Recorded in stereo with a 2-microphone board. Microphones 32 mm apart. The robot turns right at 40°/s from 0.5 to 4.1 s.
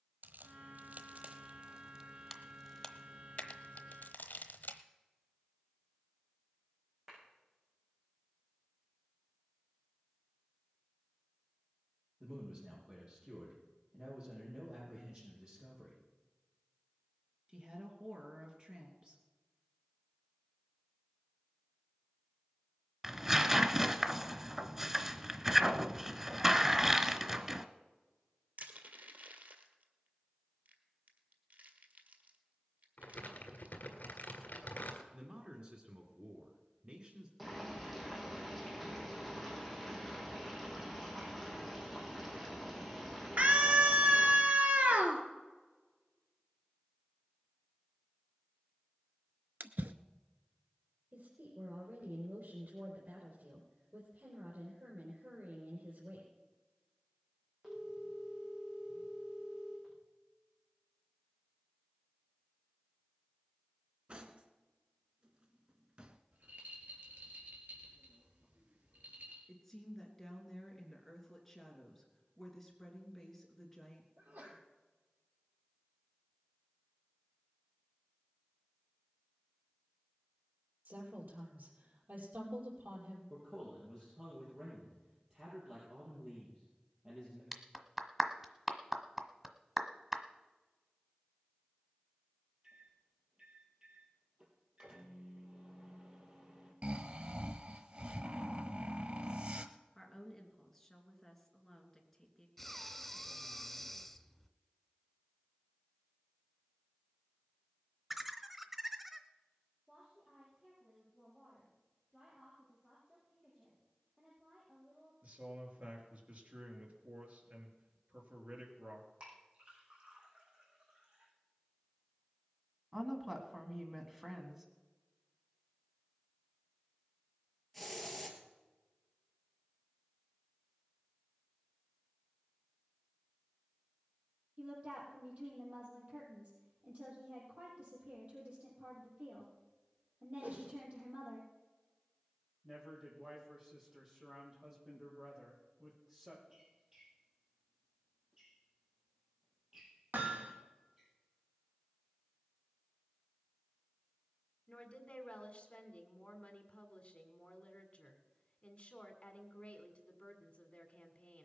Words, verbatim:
The moon was now quite obscured, and I was under no apprehension of discovery. She had a horror of tramps. In the modern system of war, nations His feet were already in motion toward the battlefield, with Penrod and Herman hurrying in his wake. It seemed that down there in the earthlit shadows, where the spreading base of the giant Several times I stumbled upon him. For Colin was hung with raiment, tattered like autumn leaves, and his Our own impulse shall with us alone dictate the Wash the eyes carefully with warm water. Dry off with a soft silk handkerchief and apply a little. The soil, in fact, was bestrewn with quartz and porphyritic rock. On the platform, he met friends. He looked out from between the muslin curtains until he had quite disappeared to a distant part of the field, and then she turned to her mother. Never did wife or sister surround husband or brother with such. Nor did they relish spending more money publishing more literature, in short, adding greatly to the burdens of their campaign.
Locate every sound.
0.2 s a crack: 70° right (ahead or behind), 1.0 m; by 4.8 s 75° left (ahead or behind), 1.0 m
7.1 s a clap: 15° right (ahead or behind), 9 m
12.2 s a man speaking: 30° right (ahead or behind), 7 m
17.5 s a woman speaking: 30° right (ahead or behind), 3 m
23.0 s tearing paper: 15° right (ahead or behind), 0.8 m
28.6 s crushing: 70° right (ahead or behind), 1.7 m
33.0 s crumpling: 65° left (ahead or behind), 1.8 m
35.1 s a man speaking: 40° right (ahead or behind), 2.0 m
37.4 s boiling: centre (ahead or behind), 5 m
43.4 s a scream: 65° right (ahead or behind), 3.5 m
49.6 s a splash: 70° right (ahead or behind), 0.7 m
51.1 s a woman speaking: 65° right (ahead or behind), 3.5 m
57.6 s a phone ringing: 25° right (ahead or behind), 7 m
64.1 s cutlery clinking: 35° right (ahead or behind), 1.1 m
66.3 s a rattle: 55° right (ahead or behind), 4 m
69.5 s a woman speaking: 5° left (ahead or behind), 3 m
74.2 s a sneeze: 70° right (ahead or behind), 5.5 m
80.8 s a woman speaking: 75° right (ahead or behind), 5 m
83.3 s a man speaking: 20° right (ahead or behind), 5 m
87.5 s a clap: 5° right (ahead or behind), 1.2 m
92.6 s a microwave: 30° right (ahead or behind), 4 m
96.8 s snoring: 45° right (ahead or behind), 1.1 m
100.0 s a woman speaking: 5° left (ahead or behind), 3 m
102.6 s breathing: 5° left (ahead or behind), 0.7 m
108.1 s laughter: 10° right (ahead or behind), 1.2 m
109.9 s a woman speaking: centre (ahead or behind), 7.5 m
115.2 s a man speaking: 55° right (ahead or behind), 3.5 m
119.2 s a clink: 40° right (ahead or behind), 6 m
122.9 s a woman speaking: 10° right (ahead or behind), 1.7 m
127.7 s a hiss: centre (ahead or behind), 2 m
134.6 s a woman speaking: 50° right (ahead or behind), 6.5 m
140.4 s a whoosh: 80° right, 5 m
142.6 s a man speaking: 15° right (ahead or behind), 6.5 m
146.5 s a squeak: 15° right (ahead or behind), 5.5 m
150.1 s hammering: 60° right (ahead or behind), 3 m
154.7 s a woman speaking: 40° left (ahead or behind), 2 m